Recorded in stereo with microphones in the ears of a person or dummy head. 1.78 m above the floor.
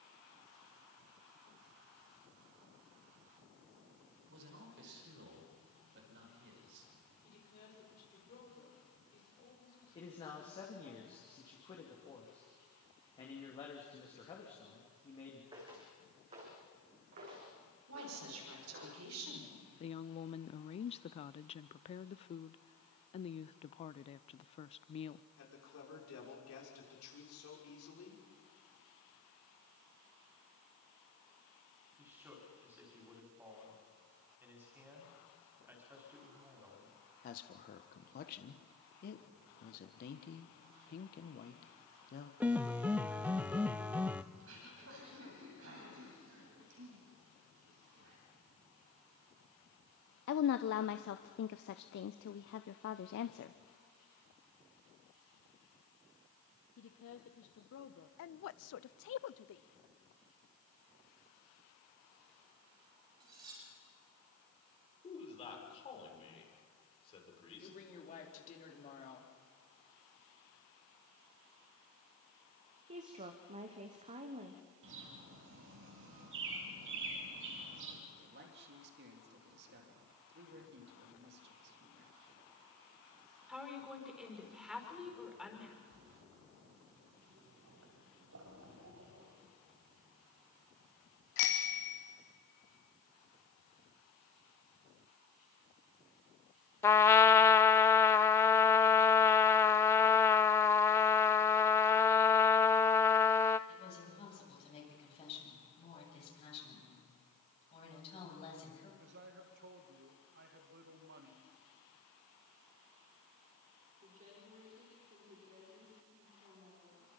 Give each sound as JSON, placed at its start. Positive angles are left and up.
{"t": 4.3, "sound": "a man speaking", "side_deg": -65, "distance_m": 5.5}
{"t": 7.2, "sound": "a woman speaking", "side_deg": 50, "distance_m": 6.5}
{"t": 9.9, "sound": "a man speaking", "side_deg": 30, "distance_m": 2.5}
{"t": 15.5, "sound": "footsteps", "side_deg": -20, "distance_m": 4.0}
{"t": 17.9, "sound": "a woman speaking", "side_deg": -85, "distance_m": 6.0}
{"t": 19.8, "sound": "a woman speaking", "side_deg": 35, "distance_m": 0.6}
{"t": 25.4, "sound": "a man speaking", "side_deg": 85, "distance_m": 6.5}
{"t": 32.0, "sound": "a man speaking", "side_deg": -5, "distance_m": 5.0}
{"t": 37.2, "sound": "a man speaking", "side_deg": 50, "distance_m": 1.2}
{"t": 42.4, "sound": "a piano", "side_deg": -10, "distance_m": 0.5}
{"t": 44.3, "sound": "throat clearing", "side_deg": -70, "distance_m": 7.0}
{"t": 50.3, "sound": "a woman speaking", "side_deg": 60, "distance_m": 0.8}
{"t": 56.8, "sound": "a woman speaking", "side_deg": 75, "distance_m": 1.3}
{"t": 58.2, "sound": "a woman speaking", "side_deg": 65, "distance_m": 0.7}
{"t": 63.2, "sound": "cutlery clinking", "side_deg": -25, "distance_m": 7.0}
{"t": 65.0, "sound": "a man speaking", "side_deg": 30, "distance_m": 6.5}
{"t": 67.6, "sound": "a woman speaking", "side_deg": 40, "distance_m": 4.5}
{"t": 72.9, "sound": "a woman speaking", "side_deg": -30, "distance_m": 1.3}
{"t": 74.8, "sound": "a bird", "side_deg": -70, "distance_m": 3.5}
{"t": 78.1, "sound": "a man speaking", "side_deg": -60, "distance_m": 3.0}
{"t": 83.5, "sound": "a woman speaking", "side_deg": 0, "distance_m": 5.0}
{"t": 85.9, "sound": "a splash", "side_deg": -75, "distance_m": 4.5}
{"t": 91.4, "sound": "a bicycle bell", "side_deg": 70, "distance_m": 3.0}
{"t": 96.8, "sound": "a trumpet", "side_deg": 15, "distance_m": 0.6}
{"t": 103.7, "sound": "a woman speaking", "side_deg": 30, "distance_m": 9.0}
{"t": 109.0, "sound": "a man speaking", "side_deg": -55, "distance_m": 2.5}
{"t": 114.0, "sound": "a woman speaking", "side_deg": -45, "distance_m": 5.5}